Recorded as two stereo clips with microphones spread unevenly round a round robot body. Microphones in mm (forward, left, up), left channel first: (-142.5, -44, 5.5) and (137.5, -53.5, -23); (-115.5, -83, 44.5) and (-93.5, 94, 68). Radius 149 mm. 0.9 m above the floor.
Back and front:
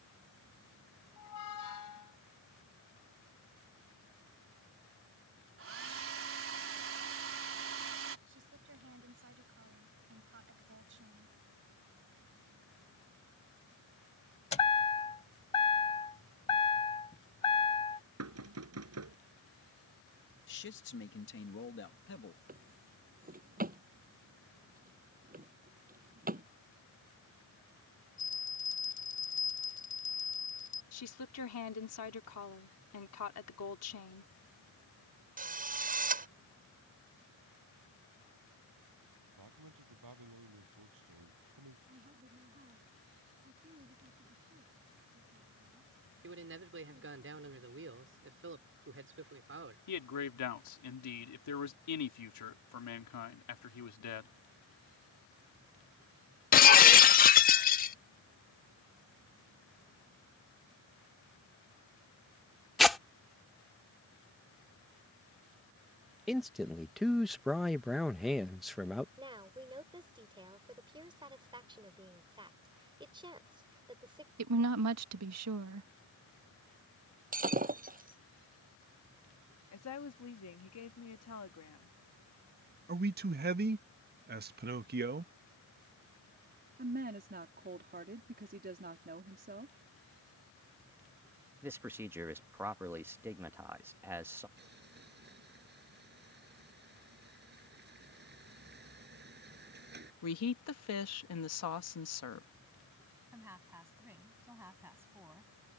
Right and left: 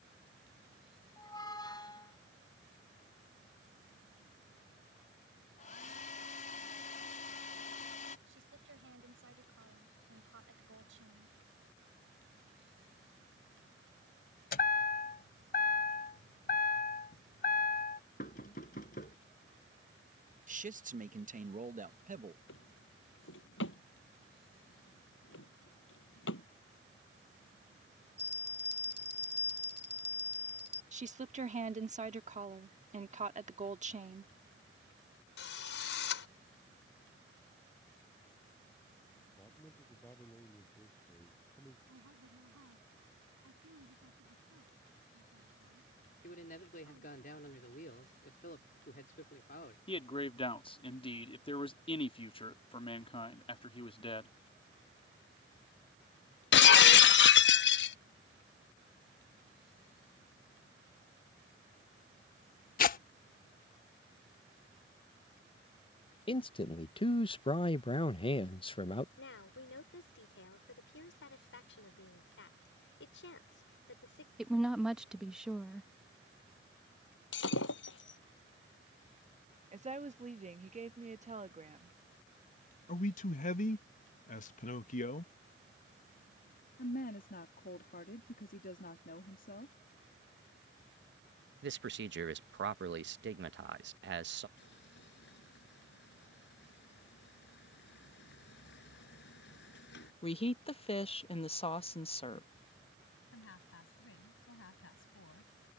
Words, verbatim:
Schists may contain rolled-out pebble. She slipped her hand inside her collar and caught at the gold chain. He would inevitably have gone down under the wheels if Philip, who had swiftly followed. He had grave doubts, indeed, if there was any future for mankind after he was dead. Instantly, two spry brown hands from out. Now, we note this detail for the pure satisfaction of being kept. It chanced that the six... It were not much, to be sure. As I was leaving, he gave me a telegram. Are we too heavy? Asked Pinocchio. A man is not cold-hearted because he does not know himself. This procedure is properly stigmatized as... Reheat the fish in the sauce and serve. From half past three till half past four,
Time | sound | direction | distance
1.2 | a squeak | 165° right | ?
5.6 | a hair dryer | 40° right | ?
8.3 | a woman speaking | 50° left | ?
14.5 | a chime | 125° right | ?
18.2 | knocking | 35° right | ?
20.5 | a man speaking | 125° left | ?
22.5 | a drawer | 65° right | ?
28.2 | a bell | 110° left | ?
30.9 | a woman speaking | 135° left | ?
35.4 | a drill | 60° right | ?
39.4 | a man speaking | 15° right | ?
41.9 | a woman speaking | 65° left | ?
46.2 | a man speaking | 45° right | ?
49.9 | a man speaking | 155° right | ?
56.5 | breaking glass | 120° right | ?
62.8 | tearing paper | 100° right | ?
66.3 | a man speaking | 80° right | ?
69.2 | a woman speaking | 75° right | ?
74.4 | a woman speaking | 10° right | ?
77.3 | breaking glass | 65° right | ?
79.7 | a woman speaking | 135° left | ?
82.9 | a man speaking | 55° right | ?
86.8 | a woman speaking | 55° right | ?
91.6 | a man speaking | 75° left | ?
94.6 | boiling | 55° right | ?
100.2 | a woman speaking | 150° right | ?
103.3 | a woman speaking | 85° right | ?